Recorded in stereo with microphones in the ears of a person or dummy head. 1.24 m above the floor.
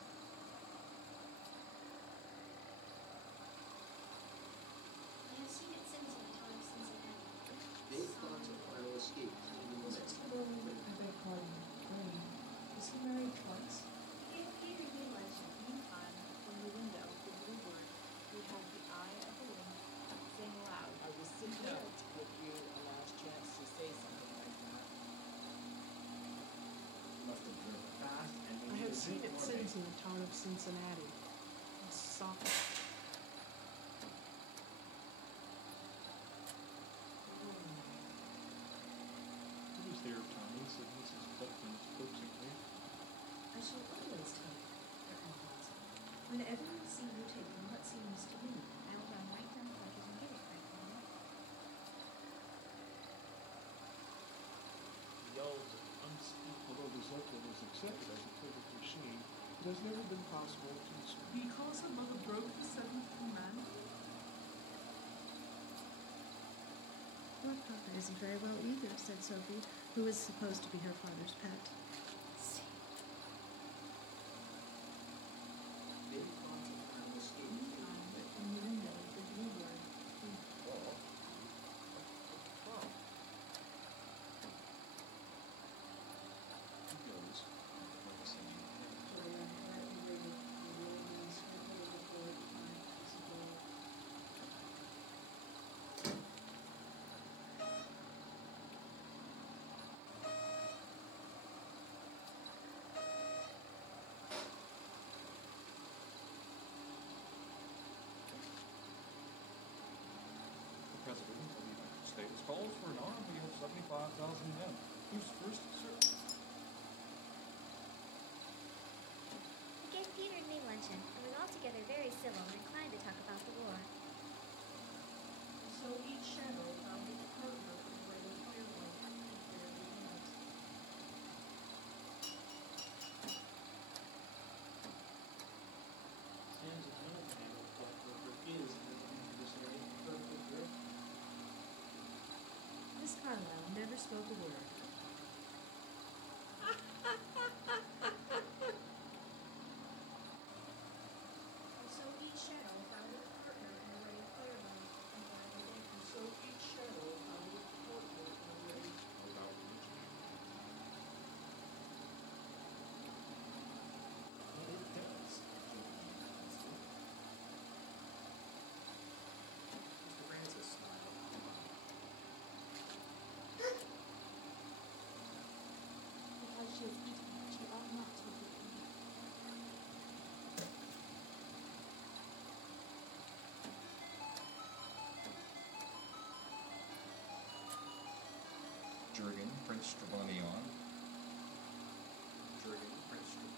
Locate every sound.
5.3 s a woman speaking: 5° right (ahead or behind), 4 m; by 8.9 s 40° left (ahead or behind), 5 m
7.9 s a man speaking: 10° right (ahead or behind), 2 m
9.8 s a woman speaking: 55° left (ahead or behind), 4 m
14.2 s a woman speaking: 80° left, 2.5 m
15.6 s a woman speaking: 10° left (ahead or behind), 1.2 m
21.0 s a woman speaking: 30° left (ahead or behind), 0.5 m
27.2 s a man speaking: 85° left, 4 m
28.7 s a woman speaking: 35° right (ahead or behind), 0.7 m
32.5 s a gunshot: 65° right (ahead or behind), 0.6 m
37.3 s a woman speaking: 80° left, 2.5 m
39.8 s a man speaking: 10° left (ahead or behind), 0.5 m
43.5 s a woman speaking: 10° right (ahead or behind), 3 m
48.9 s a woman speaking: 45° left (ahead or behind), 1.1 m
55.2 s a man speaking: 20° right (ahead or behind), 1.0 m
56.7 s a man speaking: 35° left (ahead or behind), 0.6 m
61.2 s a woman speaking: 75° left (ahead or behind), 1.2 m
67.4 s a woman speaking: 60° left (ahead or behind), 0.6 m
72.4 s whispering: 45° right (ahead or behind), 0.5 m
76.1 s a man speaking: 70° left (ahead or behind), 2 m
77.5 s a woman speaking: 15° right (ahead or behind), 2.5 m
80.5 s a man speaking: 25° right (ahead or behind), 0.8 m
86.9 s a man speaking: 30° left (ahead or behind), 1.0 m
89.0 s a woman speaking: 60° left (ahead or behind), 2.5 m
96.0 s a door slam: 10° right (ahead or behind), 3 m
97.6 s a doorbell: 65° left (ahead or behind), 4 m
104.3 s a pop: 10° left (ahead or behind), 1.1 m
110.9 s a man speaking: 15° left (ahead or behind), 0.8 m
116.0 s breaking glass: 55° left (ahead or behind), 0.8 m
119.8 s a woman speaking: 50° right (ahead or behind), 0.6 m
125.6 s a woman speaking: 5° left (ahead or behind), 5 m
132.2 s a bell: 75° left (ahead or behind), 3 m
136.5 s a man speaking: 35° left (ahead or behind), 4.5 m
143.0 s a woman speaking: 45° right (ahead or behind), 0.9 m
146.6 s laughter: 35° left (ahead or behind), 0.7 m
151.8 s a woman speaking: 20° left (ahead or behind), 2.5 m
155.9 s a woman speaking: 15° left (ahead or behind), 2.5 m
159.2 s a man speaking: 50° left (ahead or behind), 0.8 m
164.5 s a man speaking: 55° left (ahead or behind), 1.4 m
170.0 s a man speaking: 85° left, 0.9 m
173.6 s a gasp: 35° left (ahead or behind), 3 m
176.4 s a woman speaking: 30° left (ahead or behind), 1.2 m
180.6 s a splash: 60° left (ahead or behind), 4 m
183.8 s a ringtone: 65° left (ahead or behind), 1.8 m
189.1 s a man speaking: 45° right (ahead or behind), 0.7 m
192.6 s a man speaking: 75° left (ahead or behind), 1.5 m